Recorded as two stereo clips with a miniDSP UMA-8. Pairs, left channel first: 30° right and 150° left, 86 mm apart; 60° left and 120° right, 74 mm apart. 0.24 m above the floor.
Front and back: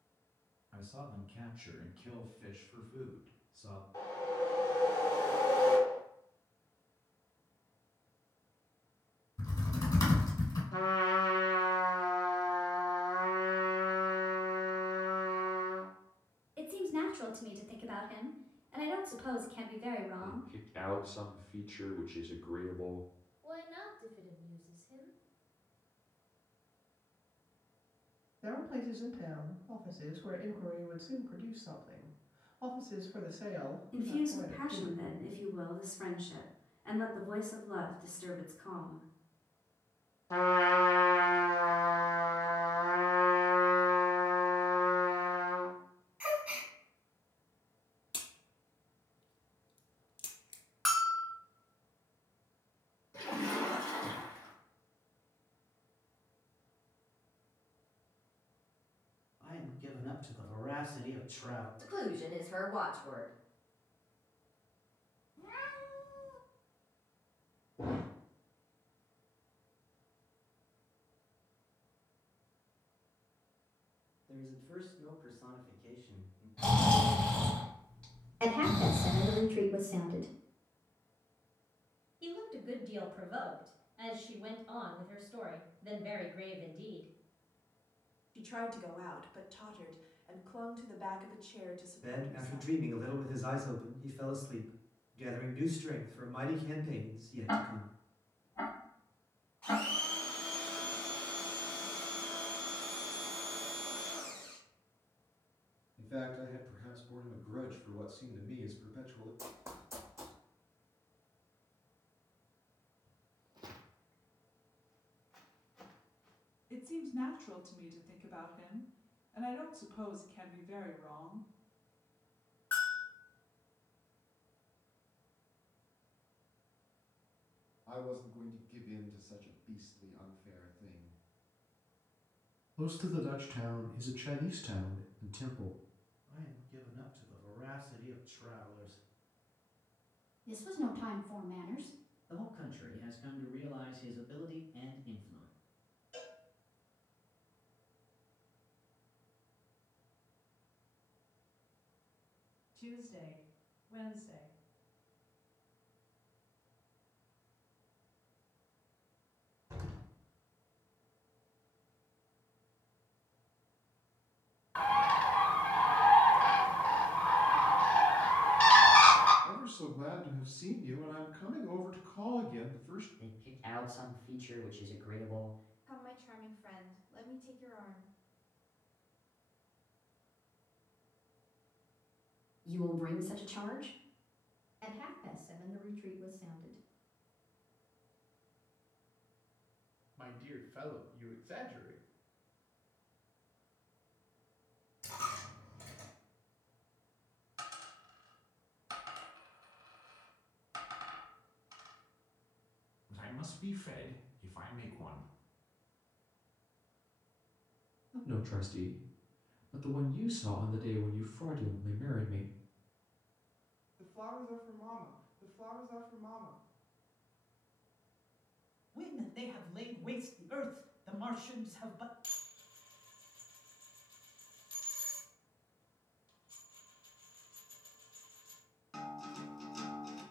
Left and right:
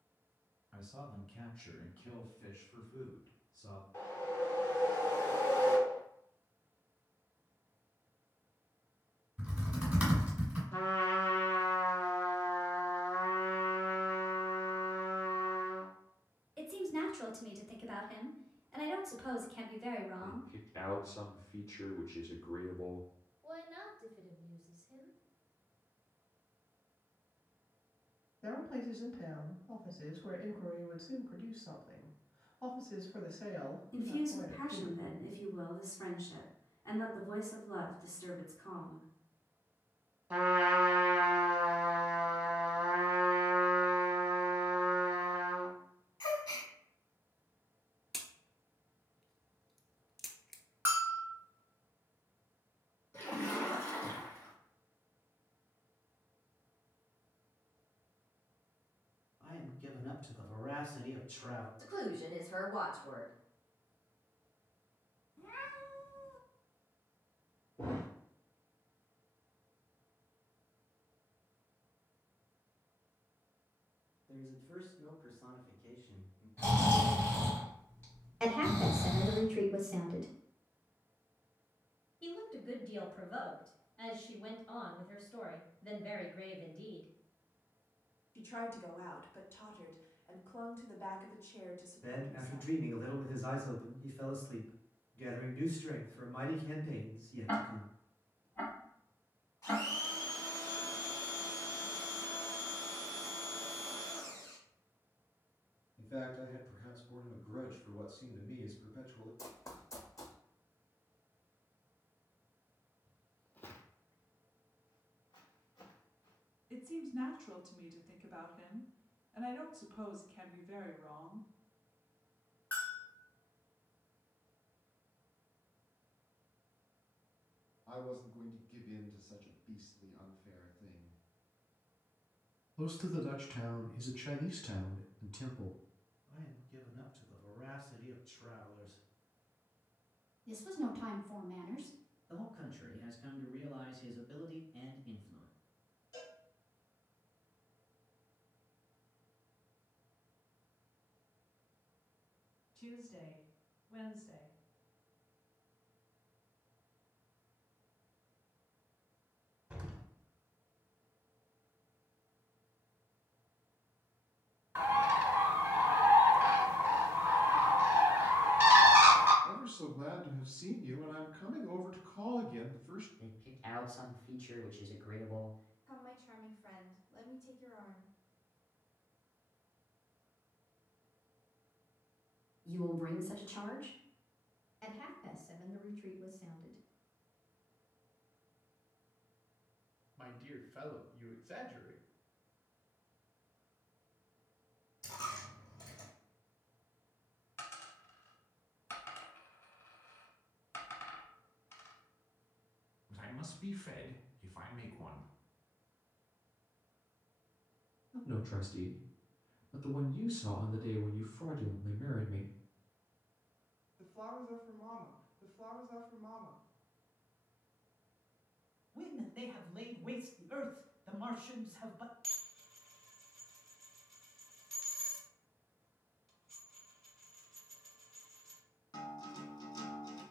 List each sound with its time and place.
0.7 s a man speaking: straight behind, 1.1 m; by 3.8 s 50° left, 1.9 m
3.9 s a whoosh: 10° left, 1.6 m
9.4 s typing on a keyboard: 50° right, 1.6 m
10.7 s a trumpet: 10° left, 0.8 m
16.6 s a woman speaking: 155° left, 1.0 m
20.2 s a man speaking: 30° left, 1.7 m
23.4 s a woman speaking: 175° right, 1.0 m
28.4 s a woman speaking: 115° left, 1.2 m
33.9 s a woman speaking: 40° left, 1.9 m
40.3 s a trumpet: 55° right, 0.8 m
46.2 s a gasp: 80° left, 0.5 m
48.1 s a crack: 25° right, 0.6 m
50.9 s a bell: 115° right, 0.6 m
53.1 s a splash: 15° left, 1.5 m
59.4 s a man speaking: 10° left, 1.8 m
61.8 s a woman speaking: 40° left, 2.0 m
65.4 s a cat meowing: 5° left, 0.7 m
67.8 s a thud: 5° left, 1.3 m
74.3 s a man speaking: 45° left, 1.2 m
76.6 s snoring: 35° left, 1.9 m
78.4 s a woman speaking: 175° left, 1.0 m
82.2 s a woman speaking: 95° left, 1.1 m
88.3 s a woman speaking: 45° left, 1.1 m
92.0 s a man speaking: 60° left, 1.7 m
97.5 s ticking: 5° left, 0.9 m
99.6 s a blender: 35° left, 1.4 m
106.0 s a man speaking: 45° left, 1.9 m
109.4 s running footsteps: 100° left, 0.7 m
113.1 s footsteps: 155° left, 0.6 m; by 116.4 s 50° left, 1.6 m
116.7 s a woman speaking: 45° right, 1.2 m
122.7 s a bell: 20° left, 0.9 m
127.9 s a man speaking: 5° left, 1.2 m
132.8 s a man speaking: 135° left, 1.2 m
136.3 s a man speaking: 135° left, 1.5 m
140.5 s a woman speaking: 35° right, 1.6 m
142.3 s a man speaking: 30° right, 1.2 m
146.1 s a cowbell: 40° left, 1.6 m
152.8 s a woman speaking: 15° right, 1.4 m
159.7 s an explosion: straight behind, 0.7 m
164.8 s a bird: 90° right, 0.6 m
169.4 s a man speaking: 65° right, 1.6 m
173.2 s a man speaking: 10° left, 1.8 m
175.9 s a woman speaking: 30° left, 1.9 m
182.7 s a woman speaking: 25° left, 1.2 m
184.8 s a woman speaking: 130° left, 0.9 m
190.2 s a man speaking: 170° left, 0.9 m
195.0 s a dropped coin: 35° left, 1.8 m
197.6 s a dropped coin: 110° left, 0.8 m
203.1 s a man speaking: 20° right, 1.4 m
208.1 s a man speaking: 50° left, 1.9 m
214.0 s a woman speaking: 170° right, 0.9 m
218.9 s a man speaking: 135° right, 0.9 m
222.2 s dishes clattering: 25° right, 1.4 m
228.9 s a guitar: 60° left, 0.8 m